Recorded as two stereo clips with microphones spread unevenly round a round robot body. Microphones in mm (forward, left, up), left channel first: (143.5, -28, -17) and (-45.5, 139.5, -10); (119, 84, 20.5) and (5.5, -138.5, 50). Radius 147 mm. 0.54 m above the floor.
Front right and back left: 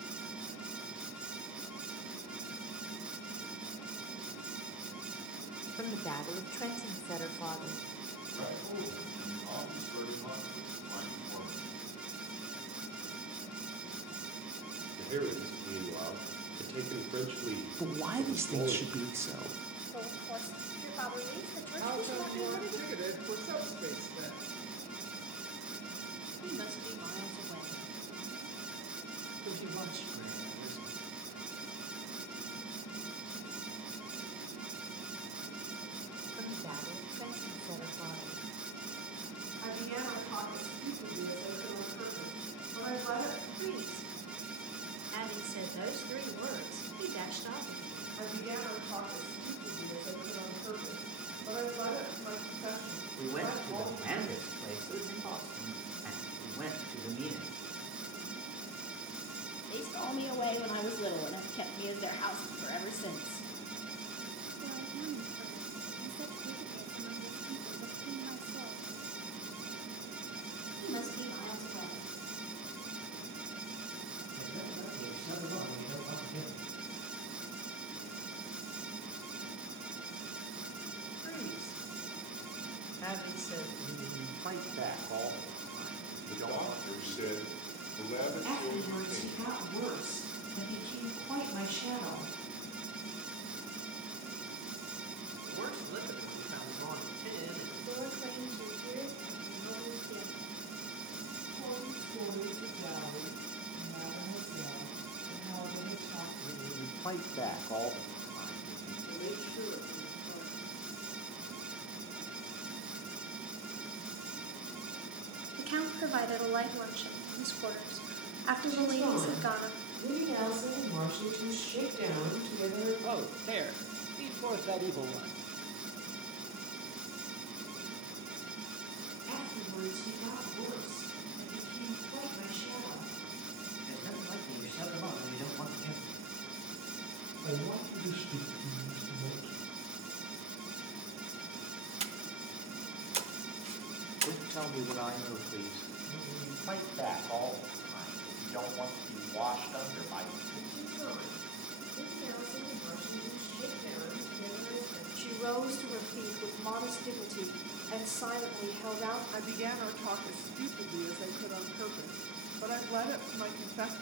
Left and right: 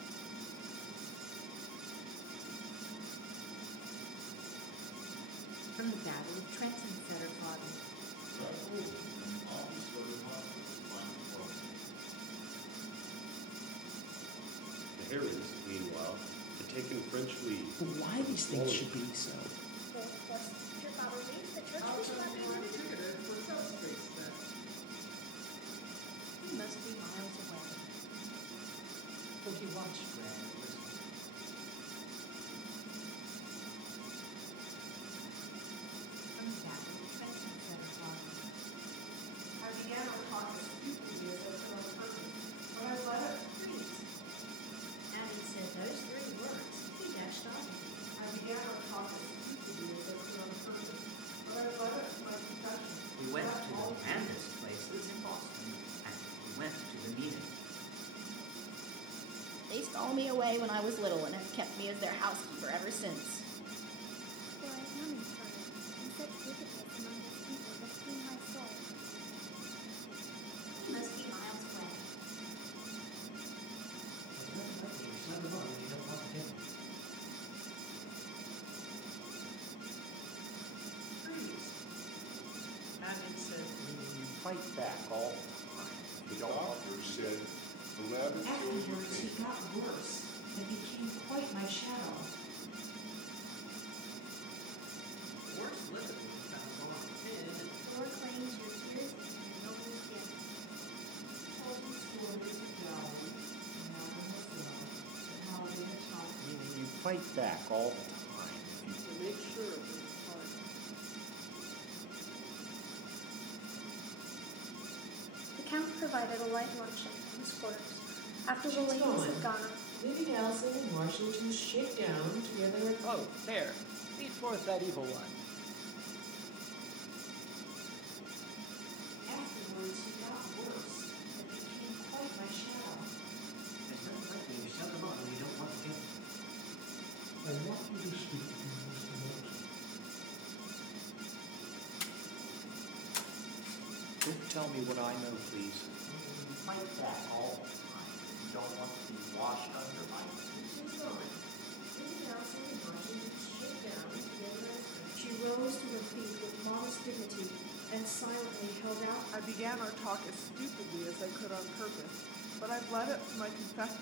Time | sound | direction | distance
5.8 | a woman speaking | 35° left | 1.2 m
8.3 | a man speaking | 60° left | 4.5 m
15.0 | a man speaking | 165° right | 1.0 m
17.8 | a man speaking | 60° left | 0.7 m
19.9 | a woman speaking | 35° left | 1.5 m
21.8 | a woman speaking | 90° left | 1.2 m
26.4 | a woman speaking | 95° left | 1.3 m
29.4 | a man speaking | 150° left | 1.5 m
36.4 | a woman speaking | 65° left | 1.6 m
39.6 | a woman speaking | straight behind | 5 m
43.6 | a woman speaking | 115° left | 1.5 m
48.2 | a woman speaking | 65° left | 3 m
53.2 | a man speaking | 140° right | 1.6 m
59.7 | a man speaking | 55° right | 0.6 m
64.6 | a woman speaking | 155° left | 0.7 m
70.8 | a woman speaking | 30° left | 4 m
74.4 | a man speaking | 80° left | 3.5 m
81.2 | a woman speaking | 35° left | 2 m
83.8 | a man speaking | 145° left | 1.1 m
86.3 | a man speaking | 15° left | 1.4 m
88.4 | a woman speaking | 55° left | 5.5 m
95.4 | a woman speaking | 115° left | 2 m
97.9 | a woman speaking | 170° right | 1.4 m
101.4 | a woman speaking | 150° right | 3 m
106.4 | a man speaking | 95° right | 0.7 m
109.0 | a woman speaking | 20° right | 1.2 m
115.6 | a woman speaking | 135° left | 1.1 m
118.7 | a woman speaking | 160° right | 2.5 m
123.0 | a man speaking | 130° left | 0.6 m
129.3 | a woman speaking | 175° right | 1.9 m
133.9 | a man speaking | 40° left | 3.5 m
137.4 | a man speaking | 120° left | 2 m
142.0 | breathing | 70° left | 0.7 m
144.2 | a woman speaking | 115° right | 0.9 m
146.1 | a man speaking | 50° left | 3 m
150.7 | a woman speaking | 55° left | 6 m
155.2 | a woman speaking | 50° left | 1.3 m
159.3 | a woman speaking | 140° left | 0.7 m